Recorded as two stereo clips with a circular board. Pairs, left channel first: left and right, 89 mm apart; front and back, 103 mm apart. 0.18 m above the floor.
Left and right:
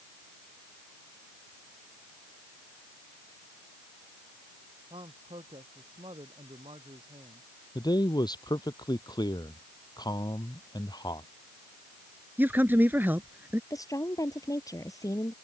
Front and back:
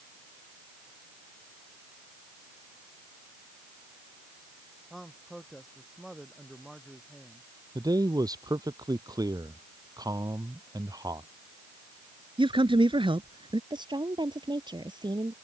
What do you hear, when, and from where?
4.9 s a man speaking: 90° right
7.8 s a man speaking: 130° left
12.4 s a man speaking: 155° right
13.7 s a woman speaking: 140° left